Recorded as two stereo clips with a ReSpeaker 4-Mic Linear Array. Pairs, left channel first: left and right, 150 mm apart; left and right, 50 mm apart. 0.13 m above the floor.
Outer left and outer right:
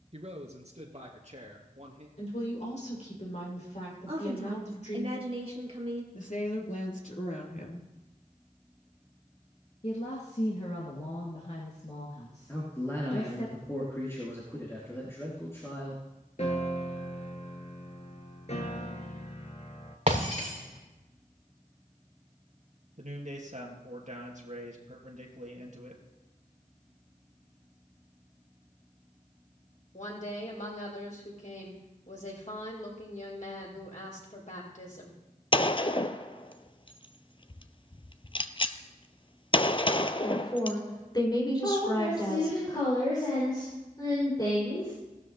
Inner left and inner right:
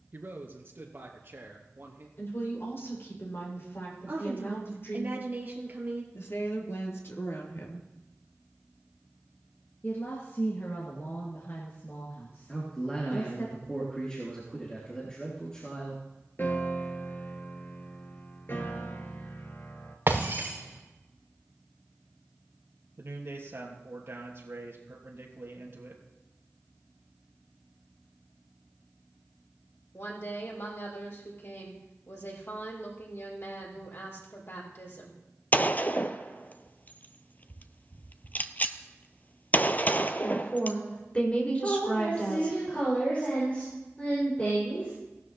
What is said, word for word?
He rose and stood by the chair, one hand. And will you also keep in mind the fact that the amount of dream... imagination coming... The sailor glanced around him. He had last seen her on the lawn behind the small house. How glad I am that the poor creature was acquitted after that dreadful trial. The noonday sun poured down its rays perpendicularly into it. One day, among others who came, was a fine-looking young man who asked for baptism. Therefore, they may be described as... suit of colors and, and things.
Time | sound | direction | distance
0.1 | a man speaking | 45° right (ahead or behind) | 2.0 m
2.2 | a woman speaking | 50° left (ahead or behind) | 7 m
4.1 | a woman speaking | 40° right (ahead or behind) | 2.5 m
6.1 | a woman speaking | 60° left (ahead or behind) | 3 m
9.8 | a woman speaking | 50° left (ahead or behind) | 2.5 m
12.5 | a man speaking | 20° left (ahead or behind) | 3 m
16.4 | a piano | 45° left (ahead or behind) | 1.5 m
20.1 | breaking glass | 45° right (ahead or behind) | 5.5 m
23.0 | a man speaking | 55° right (ahead or behind) | 3 m
29.9 | a woman speaking | 55° left (ahead or behind) | 6 m
35.5 | a gunshot | 35° left (ahead or behind) | 0.6 m
40.2 | a woman speaking | 30° left (ahead or behind) | 5 m
41.6 | a woman speaking | 25° left (ahead or behind) | 6 m